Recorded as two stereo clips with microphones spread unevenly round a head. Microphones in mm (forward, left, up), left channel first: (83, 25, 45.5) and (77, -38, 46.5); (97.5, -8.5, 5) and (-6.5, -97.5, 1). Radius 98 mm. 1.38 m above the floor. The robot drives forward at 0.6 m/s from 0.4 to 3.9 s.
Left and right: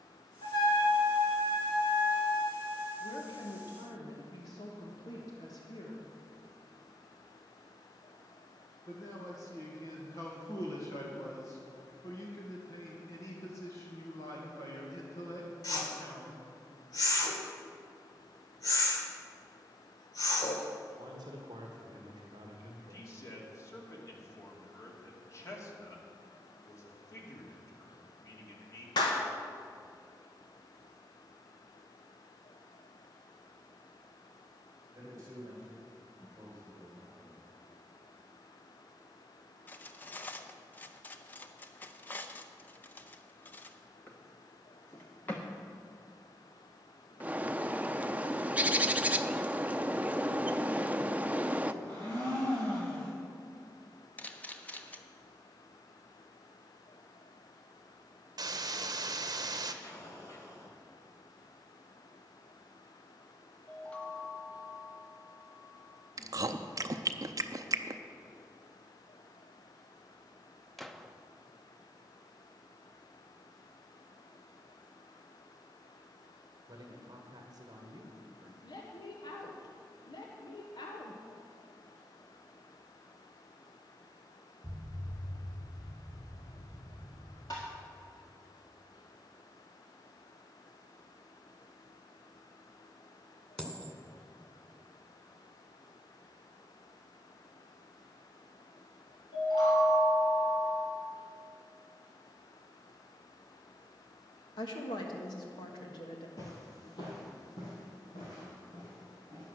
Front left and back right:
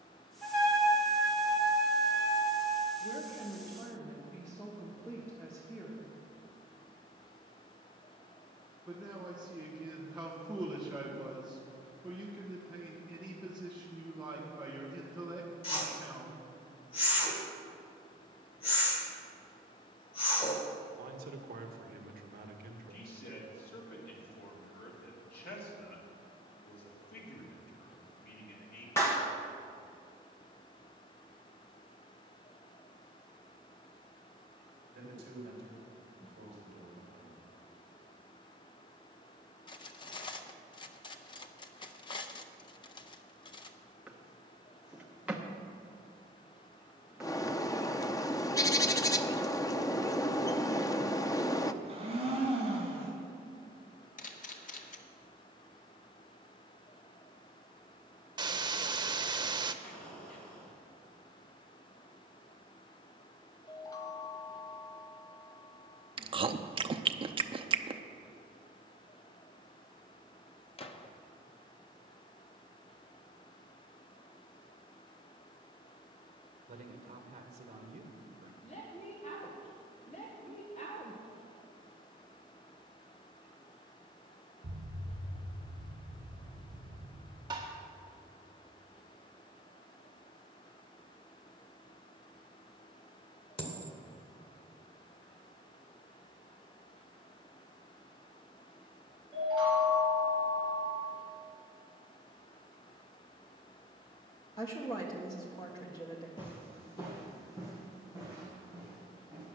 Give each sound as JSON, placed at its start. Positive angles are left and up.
{"t": 0.4, "sound": "a trumpet", "azimuth_deg": 120, "distance_m": 1.8}
{"t": 3.0, "sound": "a woman speaking", "azimuth_deg": 100, "distance_m": 1.3}
{"t": 8.9, "sound": "a man speaking", "azimuth_deg": 135, "distance_m": 1.8}
{"t": 15.6, "sound": "a whoosh", "azimuth_deg": 85, "distance_m": 1.5}
{"t": 21.0, "sound": "a man speaking", "azimuth_deg": -135, "distance_m": 1.2}
{"t": 22.9, "sound": "a man speaking", "azimuth_deg": 45, "distance_m": 2.5}
{"t": 29.0, "sound": "a clap", "azimuth_deg": 120, "distance_m": 1.0}
{"t": 34.9, "sound": "a man speaking", "azimuth_deg": -155, "distance_m": 3.0}
{"t": 39.7, "sound": "cutlery clinking", "azimuth_deg": 45, "distance_m": 0.6}
{"t": 44.1, "sound": "a drawer", "azimuth_deg": 140, "distance_m": 0.8}
{"t": 47.2, "sound": "a bird", "azimuth_deg": -25, "distance_m": 0.7}
{"t": 51.8, "sound": "a blender", "azimuth_deg": 160, "distance_m": 3.0}
{"t": 54.2, "sound": "a camera shutter", "azimuth_deg": 20, "distance_m": 1.1}
{"t": 58.4, "sound": "a hiss", "azimuth_deg": -80, "distance_m": 0.8}
{"t": 59.8, "sound": "an explosion", "azimuth_deg": 55, "distance_m": 2.5}
{"t": 63.7, "sound": "a chime", "azimuth_deg": 30, "distance_m": 0.6}
{"t": 66.2, "sound": "chewing", "azimuth_deg": -100, "distance_m": 0.6}
{"t": 70.8, "sound": "a gunshot", "azimuth_deg": -5, "distance_m": 0.8}
{"t": 76.7, "sound": "a man speaking", "azimuth_deg": -125, "distance_m": 1.3}
{"t": 78.6, "sound": "a woman speaking", "azimuth_deg": 100, "distance_m": 1.1}
{"t": 84.6, "sound": "an explosion", "azimuth_deg": -130, "distance_m": 1.6}
{"t": 87.5, "sound": "tapping", "azimuth_deg": 150, "distance_m": 1.5}
{"t": 93.6, "sound": "a dropped coin", "azimuth_deg": 5, "distance_m": 2.0}
{"t": 99.3, "sound": "a chime", "azimuth_deg": 135, "distance_m": 3.5}
{"t": 104.6, "sound": "a woman speaking", "azimuth_deg": 110, "distance_m": 1.2}
{"t": 106.4, "sound": "footsteps", "azimuth_deg": 90, "distance_m": 1.9}